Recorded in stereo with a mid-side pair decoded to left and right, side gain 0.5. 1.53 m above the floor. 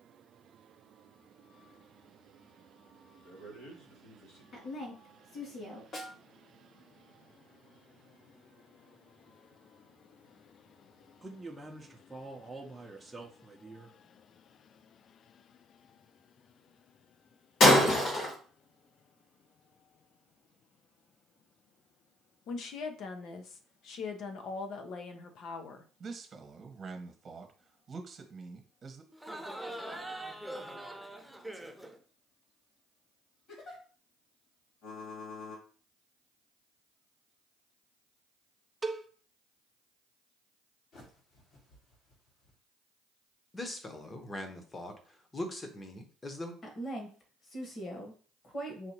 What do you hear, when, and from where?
3.2 s a man speaking: 70° left, 2.5 m
4.5 s a woman speaking: 60° left, 2.5 m
5.9 s a snare drum: 55° left, 1.3 m
11.2 s a man speaking: 5° right, 0.7 m
17.6 s breaking glass: 60° left, 2 m
22.5 s a woman speaking: 65° left, 0.7 m
26.0 s a man speaking: 35° right, 1.2 m
29.1 s laughter: 5° left, 0.9 m
33.5 s a giggle: 60° left, 2.0 m
34.8 s typing on a keyboard: 65° left, 2.5 m
38.8 s a cowbell: 20° right, 0.6 m
40.9 s a bird: 65° left, 1.6 m
43.5 s a man speaking: 30° left, 1.0 m
46.6 s a woman speaking: 45° left, 1.5 m